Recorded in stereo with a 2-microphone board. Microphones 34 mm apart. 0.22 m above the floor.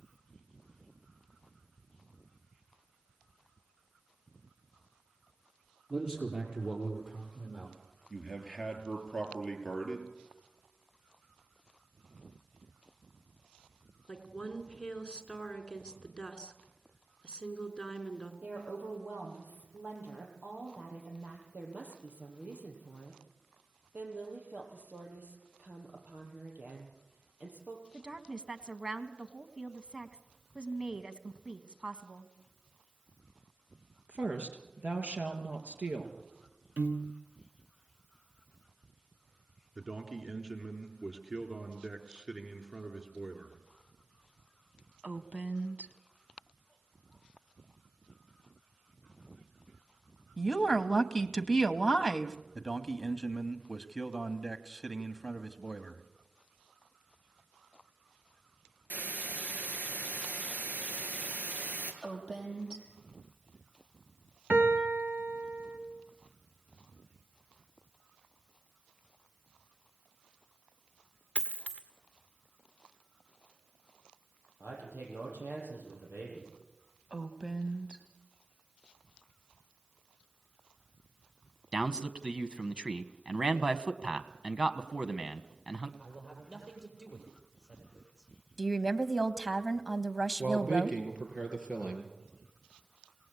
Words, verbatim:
Let us go back to what we were talking about. You have had her properly guarded? Like one pale star against the dusk, a single diamond on... They are overwhelmed, slender, all that is immaculate. There must be some reason for it. Then Lily felt the soreness come upon her again, and spoke. The darkness that surrounded the whole field of sex was made as complete as possible. First, thou shalt not steal. The donkey engineman was killed on deck sitting in front of his boiler. Opened. You are lucky to be alive. The donkey engineman was killed on deck sitting in front of his boiler. Opened. I can take no chances with the baby. Opened. Down slipped the youth from the tree, and ran by a footpath, and got before the man, and hung... I will have nothing to do with it, said the birds. Do you remember the old tavern on the Rushville Road? While baking, prepare the filling.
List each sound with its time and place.
5.9 s a man speaking: 35° right (ahead or behind), 4 m
8.1 s a man speaking: 10° left (ahead or behind), 4.5 m
14.1 s a woman speaking: 25° left (ahead or behind), 3 m
18.4 s a woman speaking: 55° right (ahead or behind), 7.5 m
21.5 s a woman speaking: 50° right (ahead or behind), 5.5 m
27.9 s a woman speaking: 30° right (ahead or behind), 1.5 m
34.1 s a woman speaking: 55° right (ahead or behind), 3.5 m
36.8 s a piano: 60° right (ahead or behind), 0.6 m
39.8 s a man speaking: 30° right (ahead or behind), 3 m
45.0 s a woman speaking: 40° right (ahead or behind), 1.5 m
50.4 s a woman speaking: 15° left (ahead or behind), 1.0 m
52.5 s a man speaking: 15° left (ahead or behind), 1.4 m
58.9 s a hiss: 65° right (ahead or behind), 4 m
62.0 s a woman speaking: 45° right (ahead or behind), 7 m
64.5 s a piano: 45° right (ahead or behind), 2.5 m
71.3 s a dropped coin: 35° left (ahead or behind), 2.5 m
74.6 s a man speaking: 75° right (ahead or behind), 8 m
77.1 s a woman speaking: 25° right (ahead or behind), 1.5 m
81.7 s a man speaking: 25° right (ahead or behind), 1.3 m
86.0 s a man speaking: 30° right (ahead or behind), 6.5 m
88.6 s a woman speaking: centre (ahead or behind), 1.1 m
90.4 s a man speaking: 20° right (ahead or behind), 4 m